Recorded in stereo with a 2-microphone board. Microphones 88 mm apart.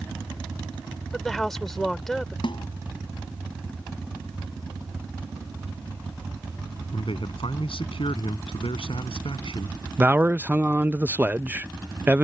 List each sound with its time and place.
1.1 s a woman speaking: 5° left (ahead or behind)
2.4 s a snare drum: 65° left (ahead or behind)
6.9 s a man speaking: 85° left
10.0 s a man speaking: 20° right (ahead or behind)